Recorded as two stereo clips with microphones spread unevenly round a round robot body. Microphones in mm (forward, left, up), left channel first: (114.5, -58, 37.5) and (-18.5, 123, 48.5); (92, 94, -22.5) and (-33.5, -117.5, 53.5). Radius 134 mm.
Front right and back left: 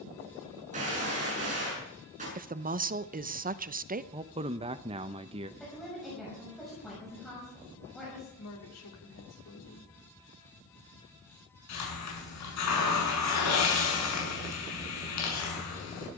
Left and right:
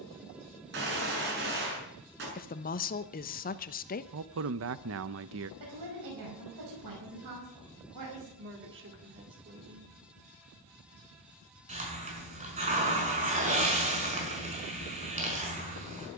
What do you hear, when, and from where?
0.7 s a gunshot: 170° right, 7.5 m
2.4 s a woman speaking: 80° left, 0.9 m
4.1 s a man speaking: 165° right, 0.7 m
5.6 s a woman speaking: 145° right, 6 m
8.4 s a woman speaking: 75° right, 3.5 m
11.7 s a hiss: 60° right, 6 m